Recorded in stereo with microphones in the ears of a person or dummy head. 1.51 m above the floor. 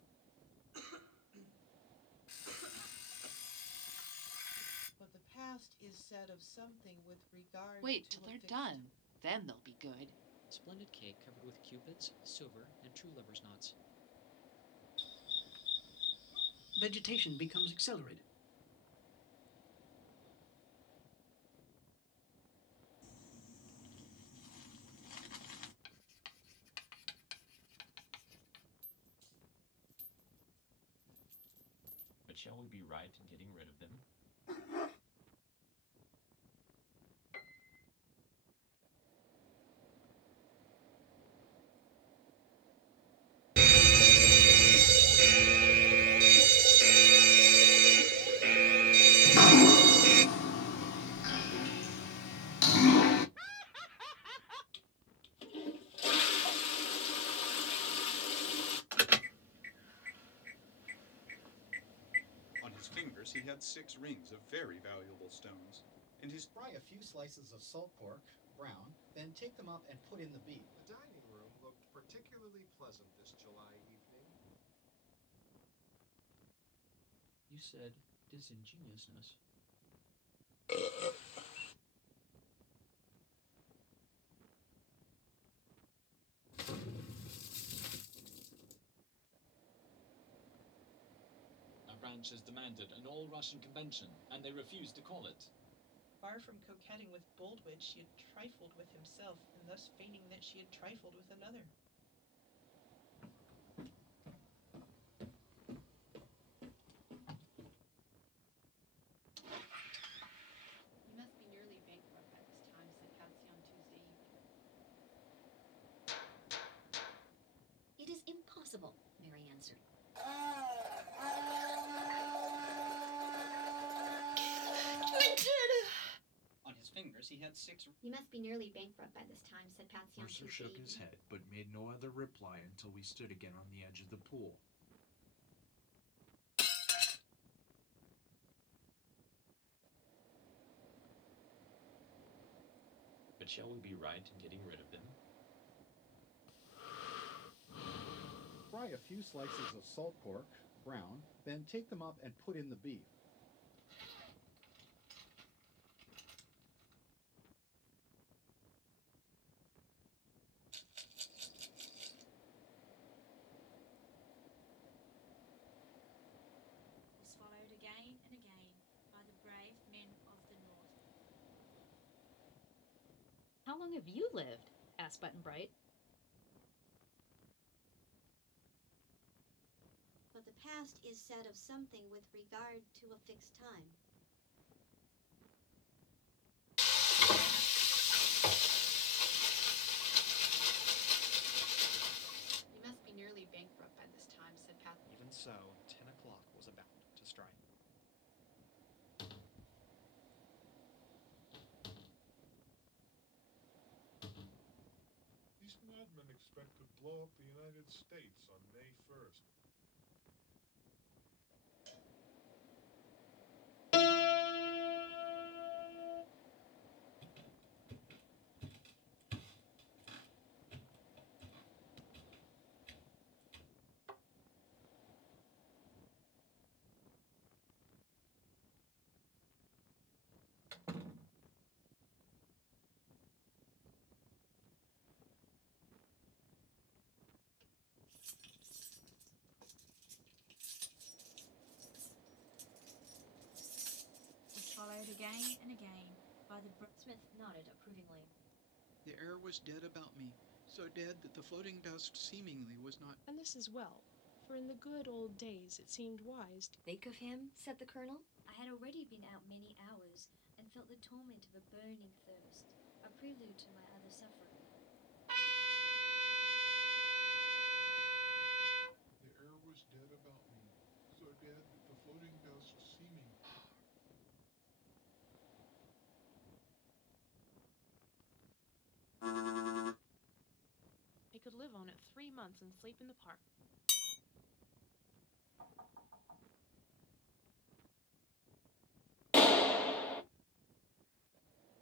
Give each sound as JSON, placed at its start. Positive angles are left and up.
{"t": 0.7, "sound": "a cough", "side_deg": -85, "distance_m": 1.9}
{"t": 2.3, "sound": "an alarm clock", "side_deg": 45, "distance_m": 1.1}
{"t": 5.0, "sound": "a woman speaking", "side_deg": 60, "distance_m": 1.8}
{"t": 7.8, "sound": "a woman speaking", "side_deg": -70, "distance_m": 0.7}
{"t": 10.5, "sound": "a man speaking", "side_deg": 45, "distance_m": 0.8}
{"t": 15.0, "sound": "a dog barking", "side_deg": 40, "distance_m": 1.6}
{"t": 16.8, "sound": "a man speaking", "side_deg": 55, "distance_m": 1.5}
{"t": 23.0, "sound": "crumpling", "side_deg": 45, "distance_m": 1.1}
{"t": 25.9, "sound": "writing", "side_deg": 75, "distance_m": 1.0}
{"t": 28.8, "sound": "a rattle", "side_deg": -20, "distance_m": 0.6}
{"t": 32.3, "sound": "a man speaking", "side_deg": 55, "distance_m": 1.5}
{"t": 34.5, "sound": "a dog barking", "side_deg": 40, "distance_m": 1.4}
{"t": 37.3, "sound": "a piano", "side_deg": 40, "distance_m": 1.2}
{"t": 43.6, "sound": "a fire alarm", "side_deg": -35, "distance_m": 0.7}
{"t": 49.2, "sound": "dripping", "side_deg": 60, "distance_m": 0.7}
{"t": 53.4, "sound": "laughter", "side_deg": 5, "distance_m": 0.5}
{"t": 54.7, "sound": "a toilet flushing", "side_deg": 30, "distance_m": 1.1}
{"t": 58.9, "sound": "an alarm", "side_deg": -10, "distance_m": 1.0}
{"t": 62.6, "sound": "a man speaking", "side_deg": 65, "distance_m": 1.1}
{"t": 66.5, "sound": "a man speaking", "side_deg": -40, "distance_m": 1.9}
{"t": 70.8, "sound": "a man speaking", "side_deg": -85, "distance_m": 2.5}
{"t": 77.5, "sound": "a man speaking", "side_deg": -30, "distance_m": 1.4}
{"t": 80.7, "sound": "a bird", "side_deg": 35, "distance_m": 0.6}
{"t": 86.5, "sound": "an explosion", "side_deg": 45, "distance_m": 1.4}
{"t": 91.9, "sound": "a man speaking", "side_deg": -25, "distance_m": 1.3}
{"t": 96.2, "sound": "a woman speaking", "side_deg": -30, "distance_m": 1.7}
{"t": 103.2, "sound": "footsteps", "side_deg": 0, "distance_m": 1.5}
{"t": 106.9, "sound": "tape being pulled", "side_deg": 20, "distance_m": 1.2}
{"t": 109.4, "sound": "a squeak", "side_deg": -45, "distance_m": 2.0}
{"t": 111.1, "sound": "a woman speaking", "side_deg": -40, "distance_m": 1.6}
{"t": 116.1, "sound": "a gunshot", "side_deg": 55, "distance_m": 0.7}
{"t": 118.0, "sound": "a woman speaking", "side_deg": -65, "distance_m": 1.5}
{"t": 120.2, "sound": "a blender", "side_deg": -25, "distance_m": 1.6}
{"t": 124.4, "sound": "a sneeze", "side_deg": -45, "distance_m": 0.7}
{"t": 126.6, "sound": "a man speaking", "side_deg": -40, "distance_m": 2.0}
{"t": 128.0, "sound": "a woman speaking", "side_deg": -25, "distance_m": 1.4}
{"t": 130.2, "sound": "a man speaking", "side_deg": 50, "distance_m": 1.3}
{"t": 136.6, "sound": "dishes clattering", "side_deg": 50, "distance_m": 1.1}
{"t": 143.4, "sound": "a man speaking", "side_deg": -55, "distance_m": 1.4}
{"t": 146.5, "sound": "breathing", "side_deg": 60, "distance_m": 0.5}
{"t": 148.7, "sound": "a man speaking", "side_deg": 10, "distance_m": 0.5}
{"t": 153.7, "sound": "a zipper", "side_deg": -45, "distance_m": 2.5}
{"t": 160.7, "sound": "a rattle", "side_deg": -30, "distance_m": 0.6}
{"t": 167.2, "sound": "a woman speaking", "side_deg": -70, "distance_m": 2.5}
{"t": 173.7, "sound": "a woman speaking", "side_deg": 35, "distance_m": 0.5}
{"t": 180.3, "sound": "a woman speaking", "side_deg": -75, "distance_m": 1.2}
{"t": 186.8, "sound": "frying", "side_deg": 35, "distance_m": 1.3}
{"t": 192.7, "sound": "a woman speaking", "side_deg": -65, "distance_m": 2.5}
{"t": 195.1, "sound": "a man speaking", "side_deg": 40, "distance_m": 0.8}
{"t": 199.2, "sound": "a cupboard door", "side_deg": 30, "distance_m": 0.7}
{"t": 205.6, "sound": "a man speaking", "side_deg": -55, "distance_m": 2.5}
{"t": 211.9, "sound": "a cowbell", "side_deg": -70, "distance_m": 2.5}
{"t": 213.9, "sound": "a piano", "side_deg": 60, "distance_m": 0.7}
{"t": 217.2, "sound": "a squeak", "side_deg": -45, "distance_m": 3.0}
{"t": 224.1, "sound": "a thud", "side_deg": -70, "distance_m": 2.5}
{"t": 230.7, "sound": "a door slam", "side_deg": -20, "distance_m": 0.8}
{"t": 237.6, "sound": "keys jangling", "side_deg": -75, "distance_m": 1.8}
{"t": 244.6, "sound": "a woman speaking", "side_deg": -90, "distance_m": 1.8}
{"t": 247.0, "sound": "a woman speaking", "side_deg": -60, "distance_m": 1.6}
{"t": 249.1, "sound": "a man speaking", "side_deg": -65, "distance_m": 0.7}
{"t": 253.3, "sound": "a woman speaking", "side_deg": 40, "distance_m": 0.6}
{"t": 256.9, "sound": "a woman speaking", "side_deg": -5, "distance_m": 1.2}
{"t": 258.5, "sound": "a woman speaking", "side_deg": 55, "distance_m": 1.4}
{"t": 265.3, "sound": "a trumpet", "side_deg": -40, "distance_m": 2.5}
{"t": 269.2, "sound": "a man speaking", "side_deg": -45, "distance_m": 2.0}
{"t": 273.4, "sound": "whispering", "side_deg": -15, "distance_m": 1.3}
{"t": 279.2, "sound": "typing on a keyboard", "side_deg": 60, "distance_m": 1.2}
{"t": 281.3, "sound": "a woman speaking", "side_deg": 10, "distance_m": 0.5}
{"t": 283.9, "sound": "a chime", "side_deg": -5, "distance_m": 0.6}
{"t": 285.6, "sound": "knocking", "side_deg": -70, "distance_m": 2.5}
{"t": 289.3, "sound": "a clap", "side_deg": 5, "distance_m": 1.1}